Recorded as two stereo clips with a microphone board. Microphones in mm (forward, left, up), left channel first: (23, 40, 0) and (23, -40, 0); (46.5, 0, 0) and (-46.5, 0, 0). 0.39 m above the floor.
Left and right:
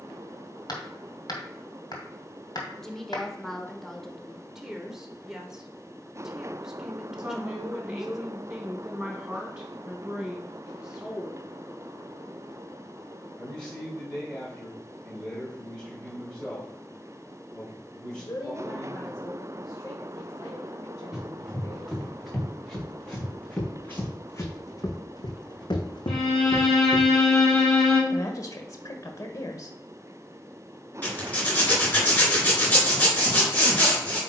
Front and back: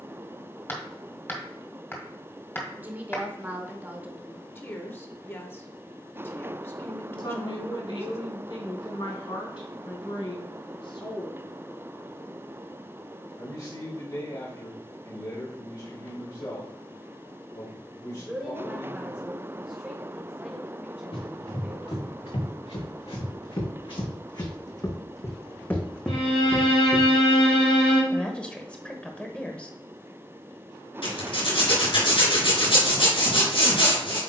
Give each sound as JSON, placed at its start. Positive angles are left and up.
{"t": 0.7, "sound": "hammering", "azimuth_deg": 65, "distance_m": 1.9}
{"t": 2.8, "sound": "a woman speaking", "azimuth_deg": 165, "distance_m": 0.8}
{"t": 4.5, "sound": "a woman speaking", "azimuth_deg": -15, "distance_m": 1.2}
{"t": 7.2, "sound": "a woman speaking", "azimuth_deg": -10, "distance_m": 3.0}
{"t": 13.4, "sound": "a man speaking", "azimuth_deg": 15, "distance_m": 1.7}
{"t": 18.1, "sound": "a woman speaking", "azimuth_deg": 110, "distance_m": 1.3}
{"t": 21.1, "sound": "running footsteps", "azimuth_deg": -5, "distance_m": 3.0}
{"t": 26.1, "sound": "a violin", "azimuth_deg": 5, "distance_m": 2.5}
{"t": 28.1, "sound": "a woman speaking", "azimuth_deg": 75, "distance_m": 1.2}
{"t": 31.0, "sound": "a zipper", "azimuth_deg": 15, "distance_m": 3.5}